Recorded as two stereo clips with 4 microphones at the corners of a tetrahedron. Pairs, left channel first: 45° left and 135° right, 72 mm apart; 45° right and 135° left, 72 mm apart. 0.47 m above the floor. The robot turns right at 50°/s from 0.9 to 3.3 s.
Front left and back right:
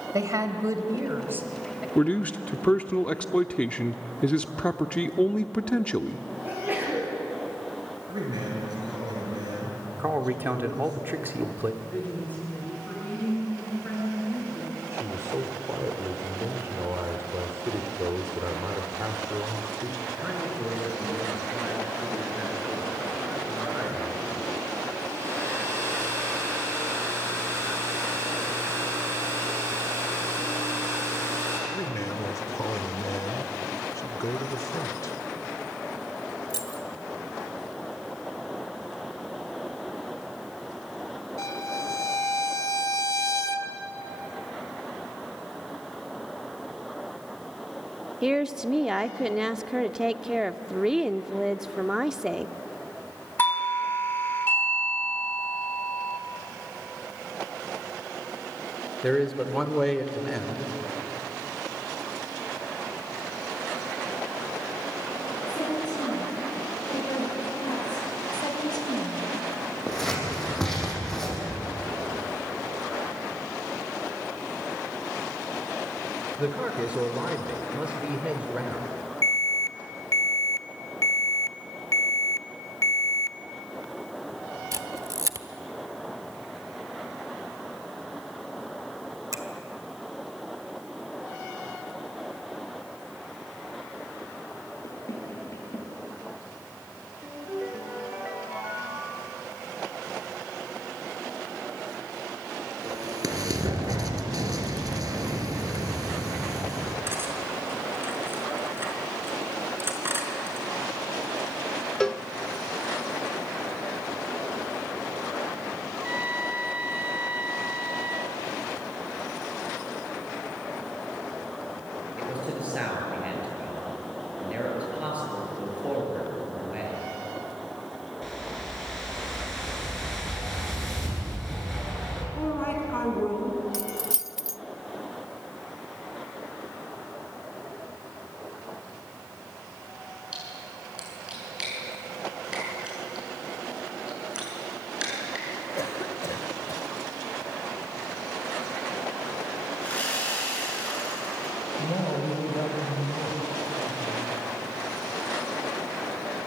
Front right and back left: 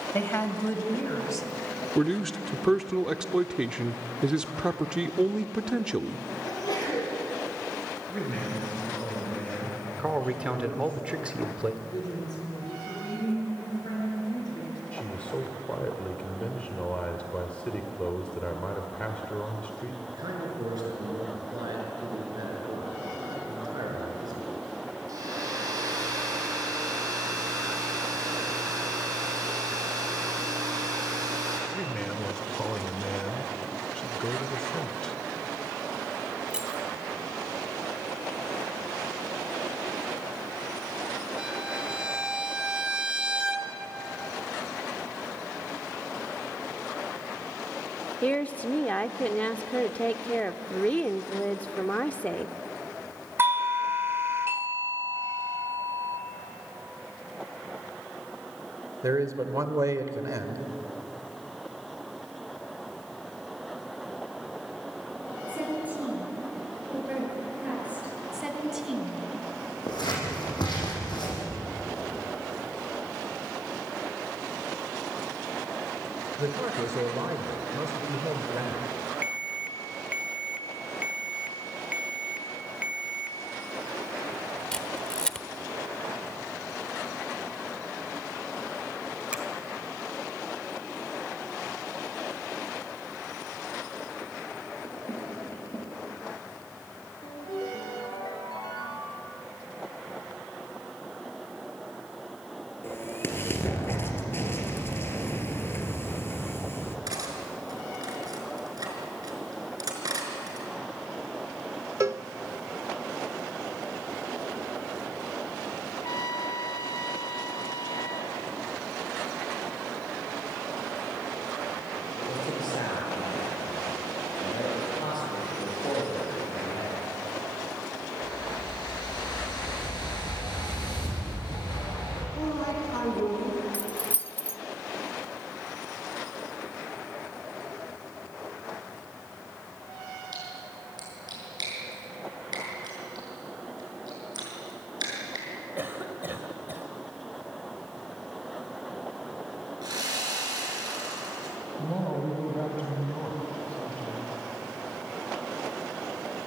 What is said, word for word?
They had good ears. Reduced to personal exploitation, is his property only potentially? Carl recounted all the tricks he had played. He was so quietly conventionalized by city clothes that I might have passed her on the street. Every man was calling a man should go to the front. Appears to me I couldn't ask her to take care of three invalids for my sake. There is but one way it can end. The carcass or live bait must be hedged round.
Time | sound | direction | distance
0.1 | a woman speaking | 100° right | 2.5 m
1.9 | a man speaking | 20° left | 0.7 m
6.4 | a sneeze | 70° right | 9 m
8.1 | a man speaking | 115° right | 8 m
10.0 | a man speaking | 165° right | 1.6 m
11.8 | a woman speaking | 20° right | 9 m
14.9 | a man speaking | 110° right | 1.8 m
20.1 | a man speaking | 160° left | 7 m
25.1 | a hair dryer | 175° left | 7 m
31.7 | a man speaking | 30° left | 1.1 m
36.5 | keys jangling | 60° left | 2.5 m
41.4 | a violin | 65° left | 1.6 m
48.2 | a woman speaking | 70° right | 0.7 m
53.4 | a doorbell | 95° left | 1.6 m
59.0 | a man speaking | 130° left | 1.6 m
65.5 | a woman speaking | 65° left | 7 m
68.3 | a woman speaking | 55° left | 4.5 m
69.9 | scissors | 40° right | 7 m
76.4 | a man speaking | 160° left | 1.7 m
79.2 | an alarm | 70° left | 1.0 m
84.7 | a camera shutter | 120° right | 1.0 m
89.3 | a finger snap | 155° right | 1.8 m
94.8 | knocking | 5° left | 8 m
97.2 | a ringtone | 65° right | 5 m
102.8 | an explosion | 100° right | 2.5 m
107.1 | cutlery clinking | 170° left | 4.5 m
112.0 | a cowbell | 125° left | 0.6 m
116.0 | a trumpet | 65° right | 1.4 m
122.2 | a man speaking | 60° right | 8 m
128.2 | a whoosh | 40° right | 7 m
132.3 | a woman speaking | 15° right | 5.5 m
133.7 | keys jangling | 60° right | 0.5 m
140.3 | a splash | 150° left | 8 m
145.8 | a cough | 80° left | 1.9 m
149.8 | sawing | 115° left | 7.5 m
151.8 | a woman speaking | 25° left | 3 m